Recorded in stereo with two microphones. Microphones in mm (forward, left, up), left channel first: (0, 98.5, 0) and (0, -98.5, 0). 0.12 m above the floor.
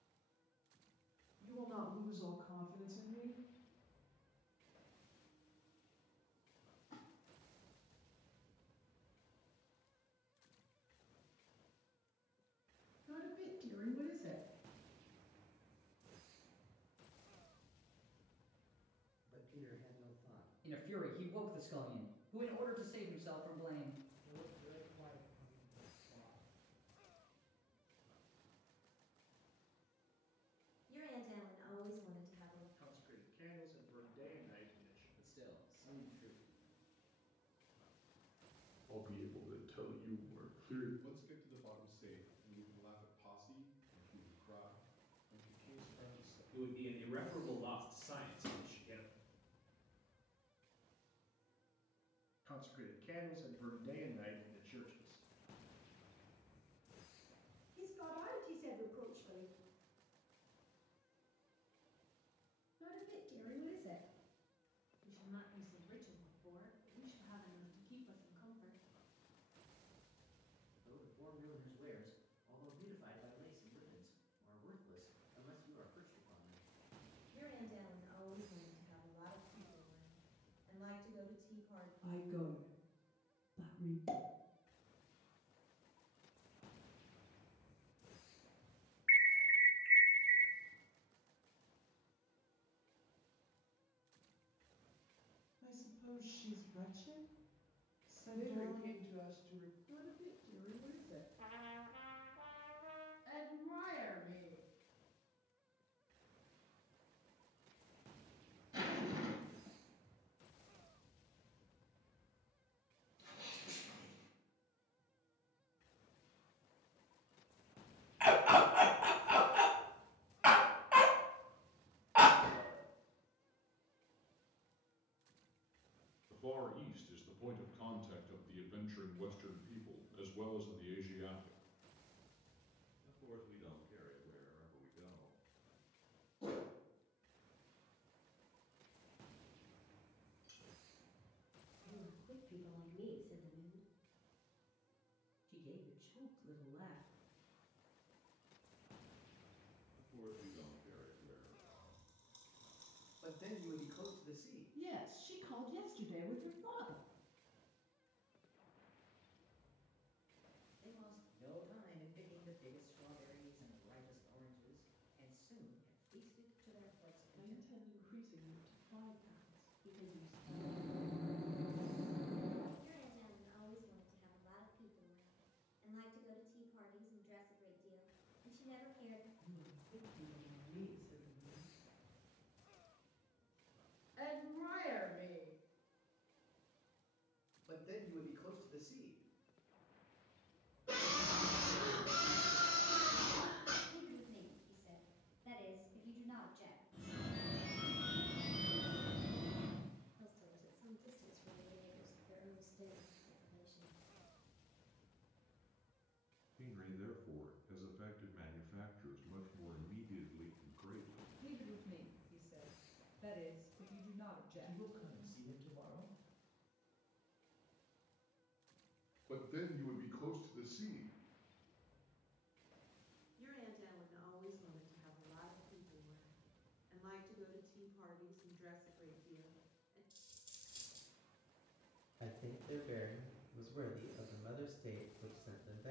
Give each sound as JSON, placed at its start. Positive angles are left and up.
{"t": 1.4, "sound": "a woman speaking", "side_deg": -25, "distance_m": 1.1}
{"t": 6.9, "sound": "a splash", "side_deg": 45, "distance_m": 1.5}
{"t": 13.1, "sound": "a woman speaking", "side_deg": -5, "distance_m": 1.6}
{"t": 19.3, "sound": "a man speaking", "side_deg": 10, "distance_m": 1.3}
{"t": 20.6, "sound": "a man speaking", "side_deg": -25, "distance_m": 1.3}
{"t": 24.2, "sound": "a man speaking", "side_deg": -25, "distance_m": 1.7}
{"t": 30.9, "sound": "a woman speaking", "side_deg": 20, "distance_m": 1.5}
{"t": 32.8, "sound": "a man speaking", "side_deg": 15, "distance_m": 1.5}
{"t": 35.2, "sound": "a man speaking", "side_deg": 20, "distance_m": 1.4}
{"t": 38.9, "sound": "a man speaking", "side_deg": 5, "distance_m": 1.1}
{"t": 41.0, "sound": "a man speaking", "side_deg": 35, "distance_m": 2.0}
{"t": 46.5, "sound": "a man speaking", "side_deg": 20, "distance_m": 1.4}
{"t": 48.0, "sound": "a microwave", "side_deg": 10, "distance_m": 1.0}
{"t": 52.5, "sound": "a man speaking", "side_deg": 5, "distance_m": 1.3}
{"t": 57.8, "sound": "a woman speaking", "side_deg": -15, "distance_m": 1.2}
{"t": 62.8, "sound": "a woman speaking", "side_deg": 30, "distance_m": 1.2}
{"t": 65.0, "sound": "a woman speaking", "side_deg": 20, "distance_m": 1.1}
{"t": 70.8, "sound": "a man speaking", "side_deg": 20, "distance_m": 1.4}
{"t": 77.3, "sound": "a woman speaking", "side_deg": 15, "distance_m": 1.7}
{"t": 82.0, "sound": "a woman speaking", "side_deg": -20, "distance_m": 1.4}
{"t": 84.1, "sound": "a pop", "side_deg": 0, "distance_m": 1.0}
{"t": 89.1, "sound": "an alarm", "side_deg": -5, "distance_m": 0.8}
{"t": 95.6, "sound": "a woman speaking", "side_deg": 15, "distance_m": 1.3}
{"t": 98.3, "sound": "a woman speaking", "side_deg": 5, "distance_m": 1.7}
{"t": 99.9, "sound": "a woman speaking", "side_deg": 20, "distance_m": 1.4}
{"t": 101.4, "sound": "a trumpet", "side_deg": -35, "distance_m": 0.6}
{"t": 103.2, "sound": "a woman speaking", "side_deg": 25, "distance_m": 1.6}
{"t": 108.7, "sound": "a zipper", "side_deg": -20, "distance_m": 0.6}
{"t": 113.2, "sound": "a sneeze", "side_deg": -20, "distance_m": 1.4}
{"t": 118.2, "sound": "a dog barking", "side_deg": -5, "distance_m": 0.6}
{"t": 122.4, "sound": "a gunshot", "side_deg": 60, "distance_m": 1.6}
{"t": 126.3, "sound": "a man speaking", "side_deg": 0, "distance_m": 1.1}
{"t": 133.1, "sound": "a man speaking", "side_deg": 0, "distance_m": 1.8}
{"t": 136.4, "sound": "a whoosh", "side_deg": 30, "distance_m": 1.3}
{"t": 140.4, "sound": "a clink", "side_deg": -15, "distance_m": 1.1}
{"t": 141.8, "sound": "a woman speaking", "side_deg": 30, "distance_m": 1.3}
{"t": 145.5, "sound": "a woman speaking", "side_deg": -20, "distance_m": 1.6}
{"t": 149.9, "sound": "a man speaking", "side_deg": -5, "distance_m": 1.8}
{"t": 151.6, "sound": "a pop", "side_deg": 10, "distance_m": 0.7}
{"t": 153.2, "sound": "a man speaking", "side_deg": 10, "distance_m": 1.4}
{"t": 154.8, "sound": "a woman speaking", "side_deg": -30, "distance_m": 1.7}
{"t": 160.8, "sound": "a man speaking", "side_deg": 5, "distance_m": 1.5}
{"t": 167.4, "sound": "a woman speaking", "side_deg": 30, "distance_m": 1.6}
{"t": 170.5, "sound": "breathing", "side_deg": 0, "distance_m": 0.7}
{"t": 172.8, "sound": "a woman speaking", "side_deg": 30, "distance_m": 1.8}
{"t": 179.4, "sound": "a woman speaking", "side_deg": 15, "distance_m": 1.9}
{"t": 184.2, "sound": "a woman speaking", "side_deg": 15, "distance_m": 1.1}
{"t": 187.7, "sound": "a man speaking", "side_deg": 15, "distance_m": 1.1}
{"t": 190.9, "sound": "a scream", "side_deg": 10, "distance_m": 1.6}
{"t": 193.9, "sound": "a woman speaking", "side_deg": 35, "distance_m": 1.6}
{"t": 196.9, "sound": "a phone ringing", "side_deg": 5, "distance_m": 0.9}
{"t": 200.2, "sound": "a woman speaking", "side_deg": -20, "distance_m": 1.6}
{"t": 206.6, "sound": "a man speaking", "side_deg": -5, "distance_m": 1.2}
{"t": 211.4, "sound": "a woman speaking", "side_deg": 25, "distance_m": 2.0}
{"t": 214.5, "sound": "a man speaking", "side_deg": 30, "distance_m": 1.8}
{"t": 219.3, "sound": "a man speaking", "side_deg": 10, "distance_m": 1.2}
{"t": 223.4, "sound": "a woman speaking", "side_deg": -5, "distance_m": 1.1}
{"t": 230.1, "sound": "a dropped coin", "side_deg": -25, "distance_m": 0.7}
{"t": 232.2, "sound": "a man speaking", "side_deg": -25, "distance_m": 1.2}